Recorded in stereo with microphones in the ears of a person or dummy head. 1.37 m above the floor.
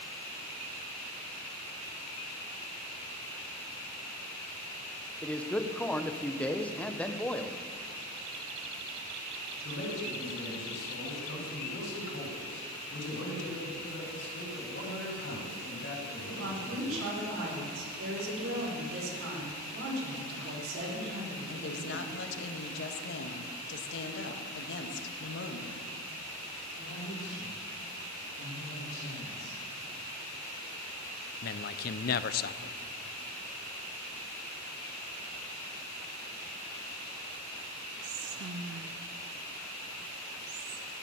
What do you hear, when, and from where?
5.2 s a man speaking: 10° left (ahead or behind), 1.0 m
9.6 s a man speaking: 80° left, 5 m
16.3 s a woman speaking: 80° right, 5 m
21.5 s a woman speaking: 75° left (ahead or behind), 1.5 m
26.8 s a woman speaking: 85° left, 4.5 m
31.4 s a man speaking: 55° left (ahead or behind), 0.6 m
38.0 s whispering: 60° right (ahead or behind), 0.6 m